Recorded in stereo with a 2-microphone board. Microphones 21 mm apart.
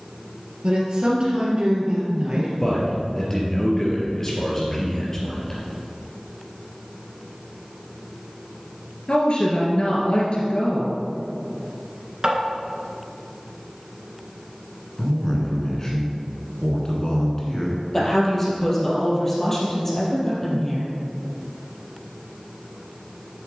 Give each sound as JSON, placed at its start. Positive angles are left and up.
{"t": 0.6, "sound": "a woman speaking", "side_deg": -40, "distance_m": 3.5}
{"t": 2.6, "sound": "a man speaking", "side_deg": 25, "distance_m": 3.0}
{"t": 9.1, "sound": "a woman speaking", "side_deg": 50, "distance_m": 2.0}
{"t": 12.2, "sound": "tapping", "side_deg": -40, "distance_m": 2.0}
{"t": 15.0, "sound": "a man speaking", "side_deg": 25, "distance_m": 1.8}
{"t": 17.9, "sound": "a woman speaking", "side_deg": 20, "distance_m": 3.0}